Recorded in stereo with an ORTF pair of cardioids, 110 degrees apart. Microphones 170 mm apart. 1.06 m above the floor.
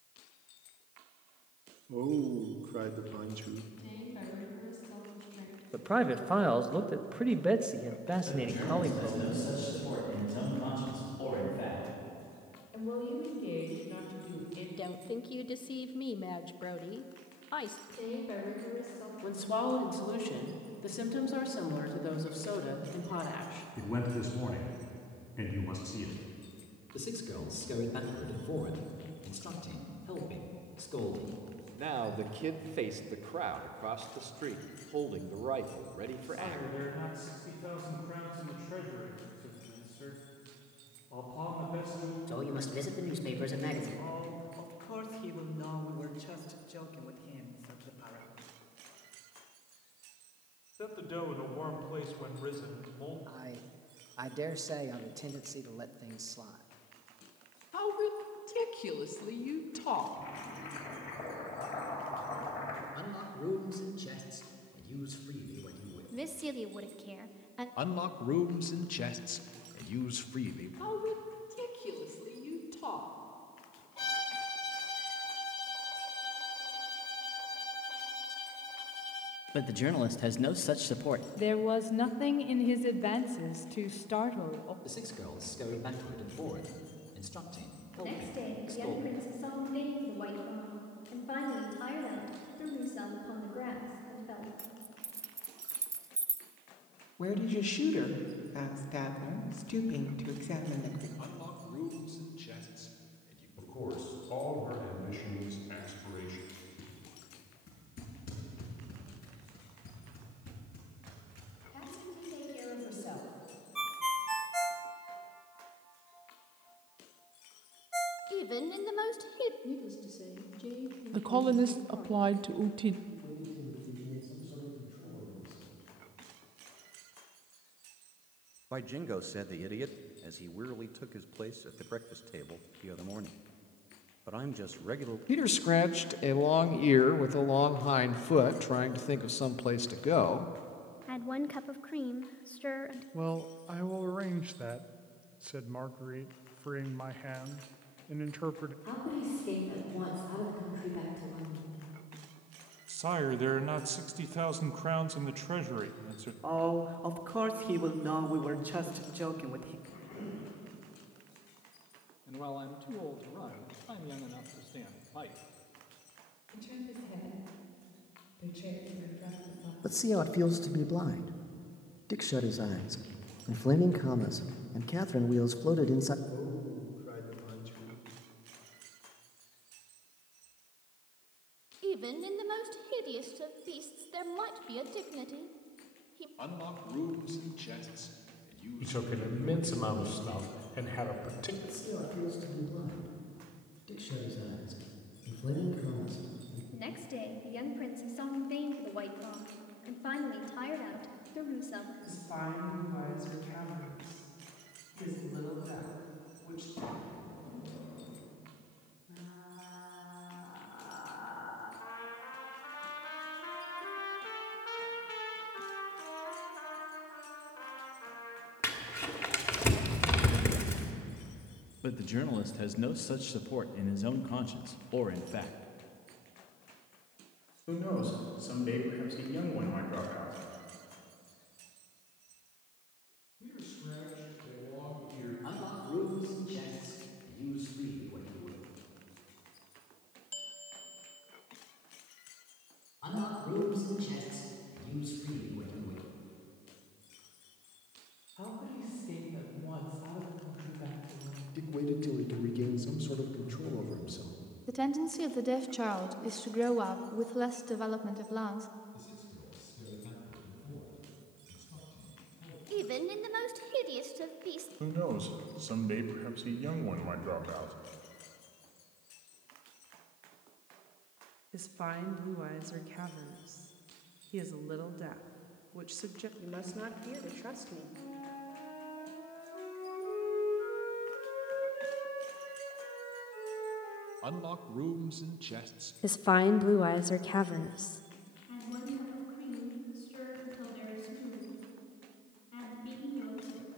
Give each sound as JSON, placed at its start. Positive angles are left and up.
{"t": 1.9, "sound": "a man speaking", "azimuth_deg": -60, "distance_m": 1.2}
{"t": 3.7, "sound": "a woman speaking", "azimuth_deg": 45, "distance_m": 6.0}
{"t": 5.7, "sound": "a man speaking", "azimuth_deg": -5, "distance_m": 1.0}
{"t": 8.2, "sound": "a man speaking", "azimuth_deg": 60, "distance_m": 7.0}
{"t": 12.7, "sound": "a woman speaking", "azimuth_deg": 45, "distance_m": 5.0}
{"t": 14.8, "sound": "a woman speaking", "azimuth_deg": 30, "distance_m": 0.9}
{"t": 17.9, "sound": "a woman speaking", "azimuth_deg": 40, "distance_m": 3.5}
{"t": 19.2, "sound": "a woman speaking", "azimuth_deg": 65, "distance_m": 2.0}
{"t": 23.8, "sound": "a man speaking", "azimuth_deg": 20, "distance_m": 2.5}
{"t": 26.9, "sound": "a man speaking", "azimuth_deg": 40, "distance_m": 3.0}
{"t": 31.8, "sound": "a man speaking", "azimuth_deg": -45, "distance_m": 1.3}
{"t": 36.2, "sound": "a man speaking", "azimuth_deg": 60, "distance_m": 2.5}
{"t": 42.3, "sound": "a man speaking", "azimuth_deg": 60, "distance_m": 2.5}
{"t": 44.0, "sound": "a man speaking", "azimuth_deg": 60, "distance_m": 2.5}
{"t": 50.8, "sound": "a man speaking", "azimuth_deg": 30, "distance_m": 2.5}
{"t": 53.3, "sound": "a man speaking", "azimuth_deg": -20, "distance_m": 0.9}
{"t": 57.7, "sound": "a woman speaking", "azimuth_deg": 55, "distance_m": 1.4}
{"t": 60.1, "sound": "boiling", "azimuth_deg": 50, "distance_m": 4.5}
{"t": 62.9, "sound": "a man speaking", "azimuth_deg": 25, "distance_m": 3.0}
{"t": 66.1, "sound": "a woman speaking", "azimuth_deg": 0, "distance_m": 1.2}
{"t": 67.8, "sound": "a man speaking", "azimuth_deg": 60, "distance_m": 0.9}
{"t": 70.8, "sound": "a woman speaking", "azimuth_deg": 40, "distance_m": 3.0}
{"t": 74.0, "sound": "a violin", "azimuth_deg": 35, "distance_m": 3.5}
{"t": 79.5, "sound": "a man speaking", "azimuth_deg": 65, "distance_m": 0.7}
{"t": 81.4, "sound": "a woman speaking", "azimuth_deg": 40, "distance_m": 0.9}
{"t": 84.8, "sound": "a man speaking", "azimuth_deg": 25, "distance_m": 2.5}
{"t": 88.0, "sound": "a woman speaking", "azimuth_deg": 50, "distance_m": 3.0}
{"t": 94.6, "sound": "keys jangling", "azimuth_deg": -20, "distance_m": 0.7}
{"t": 97.2, "sound": "a woman speaking", "azimuth_deg": 45, "distance_m": 1.9}
{"t": 101.2, "sound": "a man speaking", "azimuth_deg": 70, "distance_m": 2.5}
{"t": 103.6, "sound": "a man speaking", "azimuth_deg": 45, "distance_m": 4.5}
{"t": 106.5, "sound": "tape being pulled", "azimuth_deg": 65, "distance_m": 6.5}
{"t": 111.7, "sound": "a woman speaking", "azimuth_deg": 50, "distance_m": 5.0}
{"t": 113.8, "sound": "a ringtone", "azimuth_deg": 0, "distance_m": 1.4}
{"t": 118.3, "sound": "a woman speaking", "azimuth_deg": 25, "distance_m": 0.7}
{"t": 119.6, "sound": "a woman speaking", "azimuth_deg": 35, "distance_m": 2.5}
{"t": 121.1, "sound": "a woman speaking", "azimuth_deg": -30, "distance_m": 0.6}
{"t": 123.0, "sound": "a man speaking", "azimuth_deg": 55, "distance_m": 5.0}
{"t": 128.7, "sound": "a man speaking", "azimuth_deg": -15, "distance_m": 0.6}
{"t": 135.3, "sound": "a man speaking", "azimuth_deg": 40, "distance_m": 0.7}
{"t": 141.1, "sound": "a woman speaking", "azimuth_deg": 10, "distance_m": 0.6}
{"t": 143.1, "sound": "a man speaking", "azimuth_deg": -5, "distance_m": 0.6}
{"t": 148.8, "sound": "a woman speaking", "azimuth_deg": 45, "distance_m": 3.5}
{"t": 152.9, "sound": "a man speaking", "azimuth_deg": -40, "distance_m": 0.9}
{"t": 156.4, "sound": "a man speaking", "azimuth_deg": -10, "distance_m": 1.3}
{"t": 159.9, "sound": "a cough", "azimuth_deg": 55, "distance_m": 5.5}
{"t": 162.3, "sound": "a man speaking", "azimuth_deg": 30, "distance_m": 1.6}
{"t": 166.5, "sound": "a woman speaking", "azimuth_deg": 50, "distance_m": 6.0}
{"t": 169.8, "sound": "a man speaking", "azimuth_deg": 20, "distance_m": 1.0}
{"t": 176.2, "sound": "a man speaking", "azimuth_deg": 55, "distance_m": 3.0}
{"t": 181.8, "sound": "a woman speaking", "azimuth_deg": -30, "distance_m": 0.8}
{"t": 186.4, "sound": "a man speaking", "azimuth_deg": 45, "distance_m": 2.0}
{"t": 188.8, "sound": "a man speaking", "azimuth_deg": 25, "distance_m": 2.5}
{"t": 191.6, "sound": "a man speaking", "azimuth_deg": 40, "distance_m": 5.5}
{"t": 196.7, "sound": "a woman speaking", "azimuth_deg": 60, "distance_m": 2.0}
{"t": 202.0, "sound": "a woman speaking", "azimuth_deg": 60, "distance_m": 7.5}
{"t": 206.8, "sound": "a sliding door", "azimuth_deg": 70, "distance_m": 6.5}
{"t": 209.1, "sound": "frying", "azimuth_deg": 70, "distance_m": 3.0}
{"t": 211.8, "sound": "a trumpet", "azimuth_deg": 25, "distance_m": 3.0}
{"t": 218.6, "sound": "crumpling", "azimuth_deg": 15, "distance_m": 1.7}
{"t": 221.8, "sound": "a man speaking", "azimuth_deg": 65, "distance_m": 0.8}
{"t": 227.7, "sound": "a man speaking", "azimuth_deg": 55, "distance_m": 3.5}
{"t": 233.4, "sound": "a man speaking", "azimuth_deg": 40, "distance_m": 4.5}
{"t": 235.4, "sound": "a man speaking", "azimuth_deg": 50, "distance_m": 3.0}
{"t": 240.3, "sound": "a bell", "azimuth_deg": 10, "distance_m": 2.0}
{"t": 243.0, "sound": "a man speaking", "azimuth_deg": 55, "distance_m": 7.5}
{"t": 248.4, "sound": "a woman speaking", "azimuth_deg": 65, "distance_m": 3.5}
{"t": 251.6, "sound": "a man speaking", "azimuth_deg": 60, "distance_m": 2.5}
{"t": 254.7, "sound": "a woman speaking", "azimuth_deg": 0, "distance_m": 1.2}
{"t": 258.9, "sound": "a man speaking", "azimuth_deg": 45, "distance_m": 7.5}
{"t": 262.7, "sound": "a woman speaking", "azimuth_deg": -70, "distance_m": 0.8}
{"t": 264.8, "sound": "a man speaking", "azimuth_deg": -45, "distance_m": 1.5}
{"t": 271.5, "sound": "a woman speaking", "azimuth_deg": -65, "distance_m": 1.1}
{"t": 276.4, "sound": "a woman speaking", "azimuth_deg": -5, "distance_m": 1.5}
{"t": 277.9, "sound": "a flute", "azimuth_deg": 45, "distance_m": 6.0}
{"t": 284.2, "sound": "a man speaking", "azimuth_deg": -35, "distance_m": 0.7}
{"t": 286.0, "sound": "a woman speaking", "azimuth_deg": 25, "distance_m": 0.6}
{"t": 288.5, "sound": "a woman speaking", "azimuth_deg": 40, "distance_m": 5.0}